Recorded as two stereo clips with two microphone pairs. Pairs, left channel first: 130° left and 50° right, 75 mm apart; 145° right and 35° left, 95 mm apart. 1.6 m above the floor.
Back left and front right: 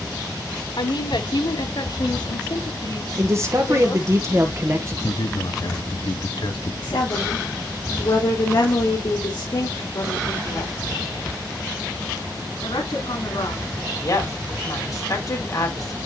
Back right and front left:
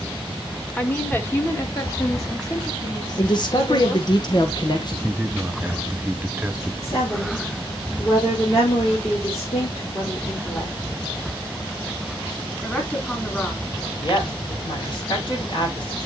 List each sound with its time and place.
0.8 s a woman speaking: 135° left, 1.7 m; by 4.1 s 175° left, 4 m
3.2 s a man speaking: 100° right, 1.5 m
5.0 s a man speaking: 110° left, 1.3 m
6.8 s a woman speaking: 165° left, 5 m
12.6 s a woman speaking: 145° left, 4.5 m
14.0 s a woman speaking: straight behind, 4 m